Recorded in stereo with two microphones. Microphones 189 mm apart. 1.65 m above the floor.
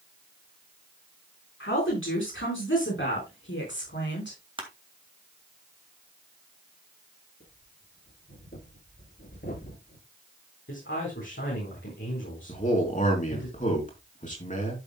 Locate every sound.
1.6 s a woman speaking: 80° left, 5 m; by 4.4 s 65° left (ahead or behind), 5 m
4.6 s crushing: 25° right (ahead or behind), 2.5 m
7.4 s breathing: 60° left (ahead or behind), 7.5 m
10.7 s a man speaking: 80° left, 4 m
12.5 s a man speaking: 40° left (ahead or behind), 4 m